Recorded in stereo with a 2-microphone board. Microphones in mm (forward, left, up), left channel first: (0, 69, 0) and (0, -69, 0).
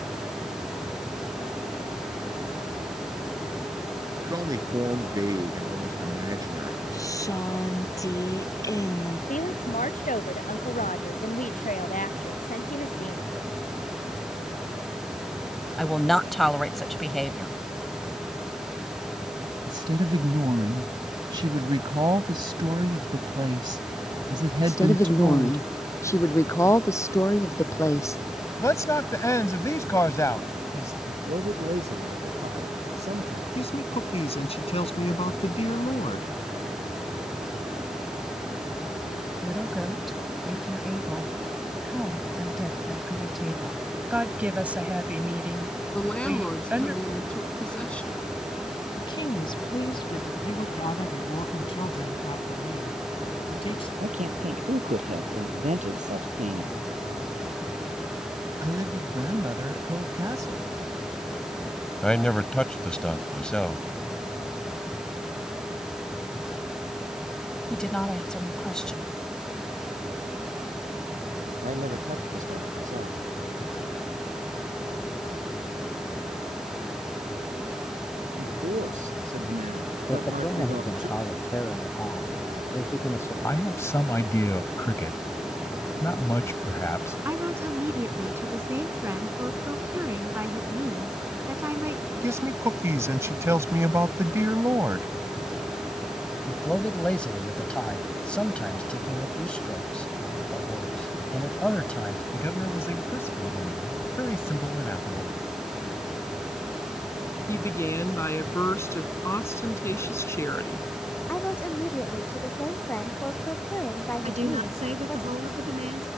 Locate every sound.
4.2 s a man speaking: 25° right (ahead or behind)
6.9 s a woman speaking: 25° left (ahead or behind)
9.3 s a woman speaking: 70° left (ahead or behind)
15.8 s a woman speaking: centre (ahead or behind)
19.7 s a woman speaking: 35° right (ahead or behind)
24.6 s a woman speaking: 20° left (ahead or behind)
28.6 s a man speaking: 20° left (ahead or behind)
31.1 s a man speaking: 55° right (ahead or behind)
33.5 s a man speaking: 45° left (ahead or behind)
39.4 s a woman speaking: centre (ahead or behind)
44.1 s a woman speaking: 10° right (ahead or behind)
45.9 s a woman speaking: 10° left (ahead or behind)
49.0 s a woman speaking: 35° left (ahead or behind)
50.4 s a man speaking: 40° left (ahead or behind)
54.0 s a man speaking: 60° right (ahead or behind)
58.6 s a man speaking: 25° right (ahead or behind)
62.0 s a man speaking: 5° left (ahead or behind)
67.7 s a woman speaking: 5° left (ahead or behind)
71.6 s a man speaking: 65° right (ahead or behind)
78.4 s a man speaking: 70° right (ahead or behind)
80.1 s a man speaking: 20° left (ahead or behind)
83.4 s a man speaking: 20° left (ahead or behind)
87.2 s a woman speaking: 15° right (ahead or behind)
92.2 s a man speaking: 20° right (ahead or behind)
96.5 s a man speaking: 10° left (ahead or behind)
102.3 s a man speaking: 20° left (ahead or behind)
107.5 s a woman speaking: 20° left (ahead or behind)
111.3 s a woman speaking: 15° left (ahead or behind)
114.2 s a woman speaking: 55° right (ahead or behind)